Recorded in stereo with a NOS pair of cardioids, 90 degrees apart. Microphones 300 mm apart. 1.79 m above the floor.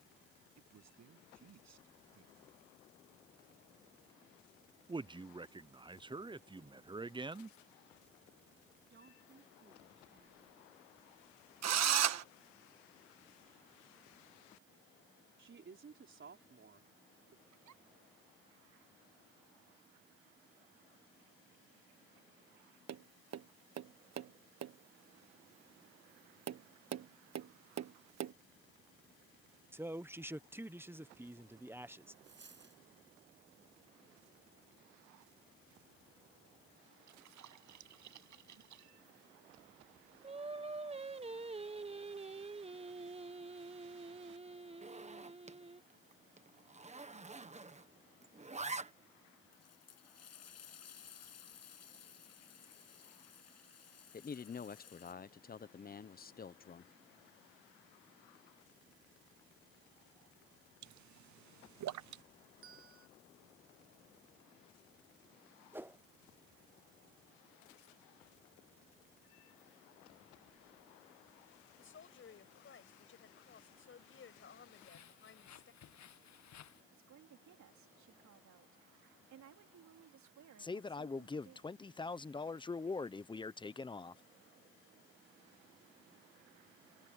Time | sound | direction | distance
0.6 | a woman speaking | 60° right | ?
4.9 | a man speaking | 15° right | ?
8.9 | a woman speaking | 35° right | ?
11.6 | a drill | 60° right | ?
15.4 | a woman speaking | 40° right | ?
17.5 | a giggle | 70° right | ?
22.9 | tapping | 60° right | ?
29.7 | a man speaking | 10° right | ?
32.2 | a dropped coin | 35° right | ?
37.1 | a splash | 70° right | ?
40.2 | singing | 20° right | ?
44.8 | a zipper | 25° right | ?
49.5 | a running tap | 55° left | ?
54.1 | a man speaking | 30° left | ?
60.8 | a pop | 70° right | ?
62.6 | a bell | 45° right | ?
65.7 | a whoosh | 5° right | ?
71.8 | a woman speaking | 40° left | ?
74.7 | footsteps | 65° left | ?
76.9 | a woman speaking | 70° right | ?
80.6 | a man speaking | 15° left | ?